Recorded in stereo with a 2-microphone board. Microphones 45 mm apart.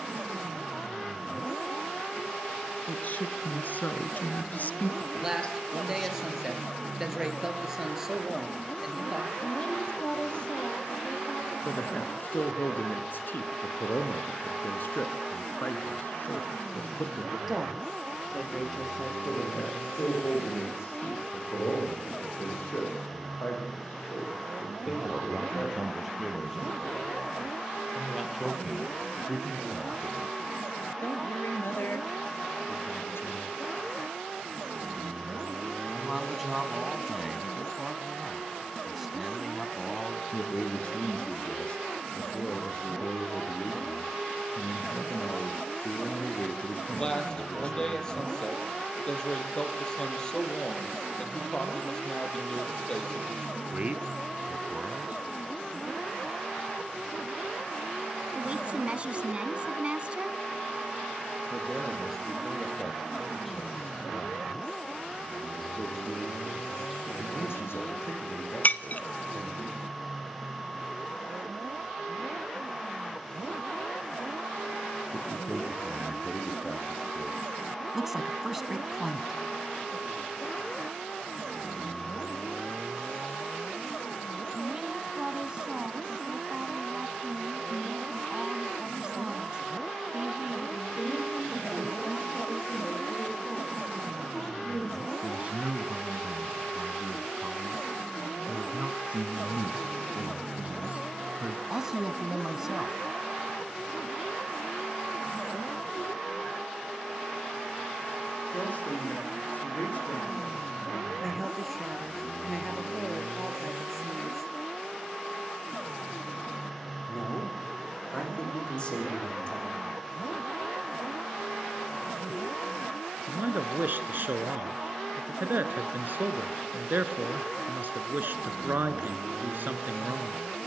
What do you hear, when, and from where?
2.9 s a woman speaking: 40° left (ahead or behind), 2.5 m; by 6.1 s 10° left (ahead or behind), 1.6 m
5.1 s a man speaking: 15° right (ahead or behind), 3.5 m
9.4 s a woman speaking: 30° left (ahead or behind), 5 m
11.7 s a man speaking: 50° left (ahead or behind), 2.5 m
17.5 s a woman speaking: 5° right (ahead or behind), 4 m
19.2 s a man speaking: 75° left (ahead or behind), 9.5 m
24.9 s a man speaking: 5° right (ahead or behind), 5 m
31.0 s a man speaking: 65° left (ahead or behind), 3 m
35.9 s a man speaking: 5° right (ahead or behind), 1.6 m
40.3 s a man speaking: 30° left (ahead or behind), 3 m
46.9 s a man speaking: 20° left (ahead or behind), 4.5 m
53.7 s a man speaking: 30° right (ahead or behind), 1.9 m
58.4 s a woman speaking: 30° right (ahead or behind), 1.6 m
61.5 s a man speaking: centre (ahead or behind), 4.5 m
67.0 s a man speaking: 70° left (ahead or behind), 9 m
68.6 s breaking glass: 45° left (ahead or behind), 0.6 m
75.1 s a man speaking: 5° right (ahead or behind), 4.5 m
77.9 s a woman speaking: 5° right (ahead or behind), 1.0 m
84.5 s a woman speaking: 20° right (ahead or behind), 1.1 m
91.0 s a woman speaking: 20° left (ahead or behind), 6 m
95.2 s a man speaking: 35° right (ahead or behind), 1.3 m
101.7 s a man speaking: 10° right (ahead or behind), 1.2 m
108.5 s a woman speaking: 45° left (ahead or behind), 8.5 m
111.2 s a woman speaking: centre (ahead or behind), 3 m
117.1 s a man speaking: 25° left (ahead or behind), 9 m
123.3 s a man speaking: 50° right (ahead or behind), 1.8 m